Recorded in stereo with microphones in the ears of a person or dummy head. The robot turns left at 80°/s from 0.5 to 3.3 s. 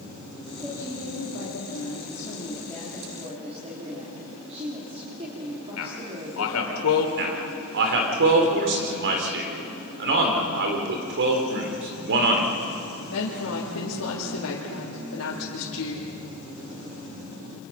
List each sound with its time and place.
0.6 s a woman speaking: straight behind, 3.5 m; by 6.8 s 35° right, 3.5 m
5.8 s a man speaking: 85° left, 3.5 m
7.2 s a man speaking: 60° right (ahead or behind), 4 m
13.1 s a woman speaking: 75° left (ahead or behind), 3 m